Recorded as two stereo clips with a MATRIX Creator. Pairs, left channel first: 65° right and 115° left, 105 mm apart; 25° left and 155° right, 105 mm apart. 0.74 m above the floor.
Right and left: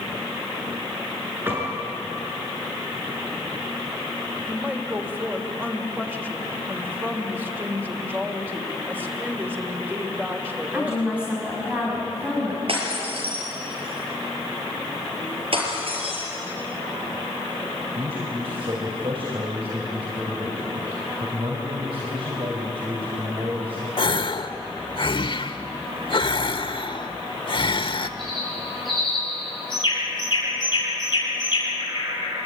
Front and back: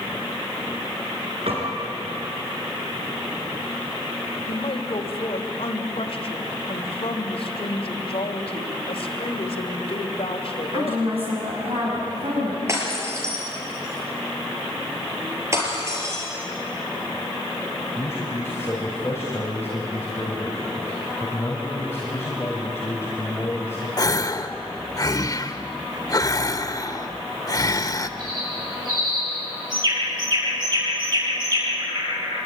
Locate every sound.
1.5 s a piano: 175° right, 7 m
4.5 s a woman speaking: 40° left, 3 m
10.7 s a woman speaking: 170° right, 6 m
12.7 s breaking glass: 140° left, 7 m
17.9 s a man speaking: 90° left, 4 m
24.0 s a gasp: 30° right, 1.1 m
28.2 s a bird: 115° right, 8 m